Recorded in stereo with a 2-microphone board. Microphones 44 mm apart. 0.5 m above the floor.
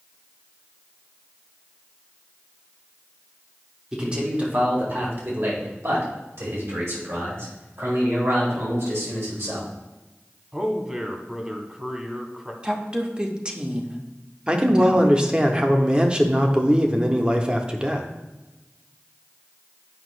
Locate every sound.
3.9 s a man speaking: 15° right (ahead or behind), 1.0 m; by 9.7 s 75° right (ahead or behind), 4.5 m
10.5 s a man speaking: 20° right (ahead or behind), 0.9 m
12.6 s a woman speaking: 20° right (ahead or behind), 0.8 m
14.5 s a man speaking: 20° right (ahead or behind), 0.7 m